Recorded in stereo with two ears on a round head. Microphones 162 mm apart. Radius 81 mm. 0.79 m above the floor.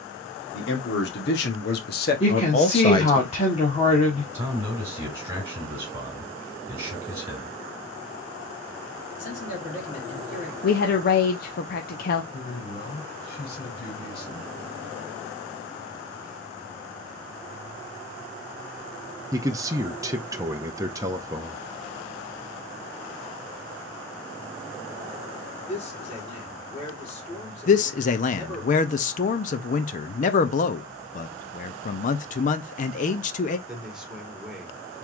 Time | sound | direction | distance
0.5 | a man speaking | 65° left (ahead or behind) | 2 m
2.2 | a woman speaking | 35° left (ahead or behind) | 1.4 m
4.3 | a man speaking | 15° right (ahead or behind) | 3 m
9.2 | a man speaking | 40° left (ahead or behind) | 3.5 m
10.6 | a woman speaking | 50° left (ahead or behind) | 0.6 m
12.3 | a man speaking | 45° left (ahead or behind) | 3 m
19.3 | a man speaking | 15° right (ahead or behind) | 0.6 m
25.7 | a man speaking | 35° left (ahead or behind) | 3 m
27.7 | a man speaking | 40° left (ahead or behind) | 0.7 m
33.7 | a man speaking | 5° right (ahead or behind) | 2 m